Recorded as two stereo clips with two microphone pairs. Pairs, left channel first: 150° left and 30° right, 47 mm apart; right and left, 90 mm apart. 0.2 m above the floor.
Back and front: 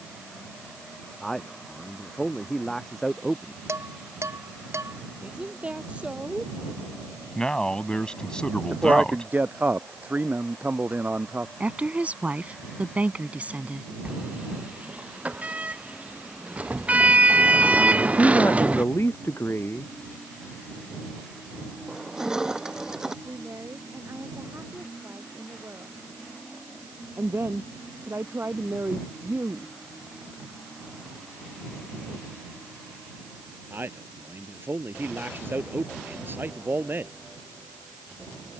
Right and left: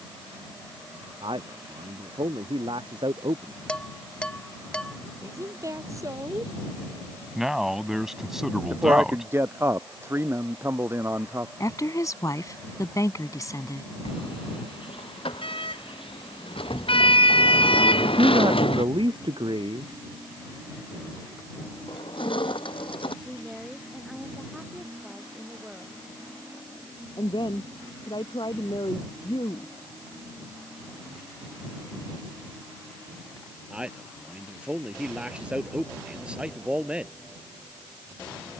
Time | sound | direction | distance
1.2 | a man speaking | 65° left | ?
3.7 | dishes clattering | 15° right | ?
5.2 | a woman speaking | 35° left | ?
7.3 | a man speaking | 165° left | ?
8.7 | a man speaking | 25° left | ?
11.6 | a woman speaking | 75° right | ?
14.1 | a sliding door | 90° right | ?
18.0 | a man speaking | 115° left | ?
21.9 | crushing | 110° right | ?
23.2 | a woman speaking | straight ahead | ?
27.2 | a woman speaking | 65° right | ?
33.7 | a man speaking | 10° left | ?